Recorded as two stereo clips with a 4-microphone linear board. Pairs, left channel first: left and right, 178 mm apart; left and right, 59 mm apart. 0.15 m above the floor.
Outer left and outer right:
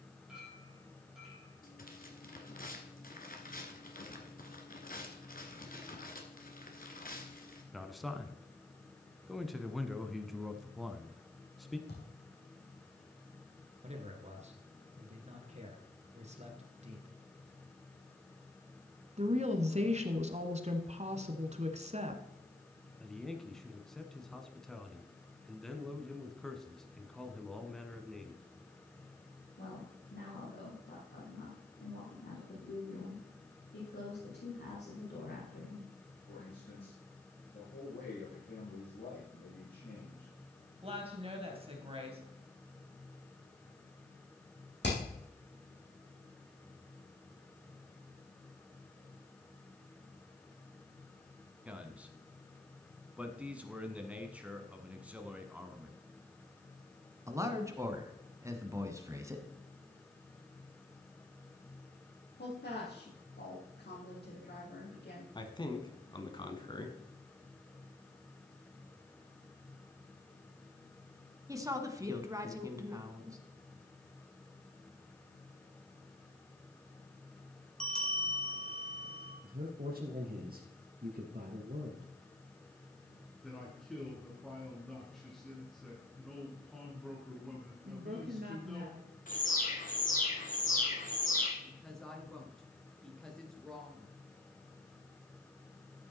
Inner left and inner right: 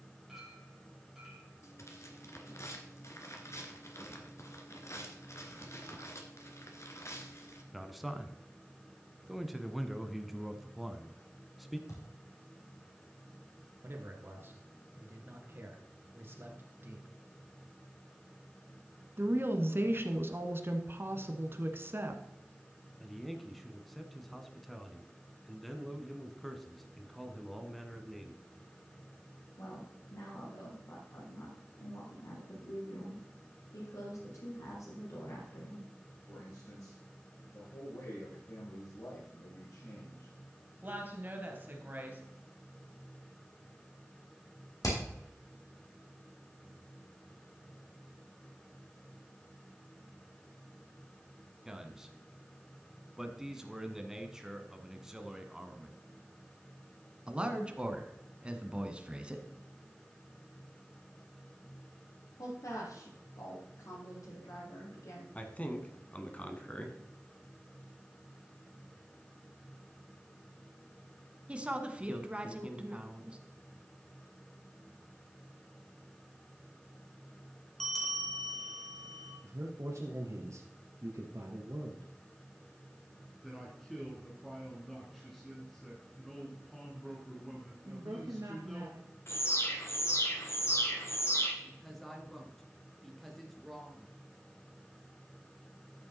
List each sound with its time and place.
0.3 s a clink: 5° right (ahead or behind), 4.5 m
1.6 s tearing paper: 55° left (ahead or behind), 2 m
7.7 s a man speaking: centre (ahead or behind), 1.0 m
11.9 s a thud: 65° left (ahead or behind), 4.5 m
13.8 s a man speaking: 40° right (ahead or behind), 2 m
19.2 s a woman speaking: 40° right (ahead or behind), 1.3 m
23.0 s a man speaking: 5° left (ahead or behind), 1.2 m
29.6 s a woman speaking: 70° left (ahead or behind), 5 m
36.3 s a man speaking: 70° left (ahead or behind), 5.5 m
40.8 s a woman speaking: 35° right (ahead or behind), 3 m
44.8 s hammering: 80° left, 4.5 m
51.6 s a man speaking: 5° right (ahead or behind), 1.4 m
57.3 s a man speaking: 15° right (ahead or behind), 1.5 m
62.4 s a woman speaking: 70° left (ahead or behind), 5 m
65.3 s a man speaking: 25° left (ahead or behind), 1.5 m
71.5 s a woman speaking: 20° right (ahead or behind), 1.3 m
77.8 s a bell: 5° left (ahead or behind), 3 m
79.4 s a man speaking: 60° right (ahead or behind), 3.5 m
83.4 s a man speaking: 5° left (ahead or behind), 2 m
87.8 s a woman speaking: 65° right (ahead or behind), 3 m
89.3 s an alarm: 50° left (ahead or behind), 2.5 m
91.6 s a woman speaking: 5° left (ahead or behind), 2 m